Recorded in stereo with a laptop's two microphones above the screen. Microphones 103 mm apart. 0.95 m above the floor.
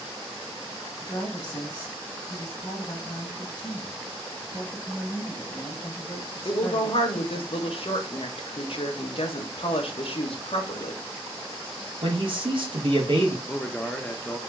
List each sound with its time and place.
1.0 s a woman speaking: 35° left (ahead or behind), 0.7 m
6.5 s a woman speaking: 65° left (ahead or behind), 0.6 m
12.0 s a man speaking: 55° right (ahead or behind), 0.9 m
13.4 s a man speaking: 15° left (ahead or behind), 0.5 m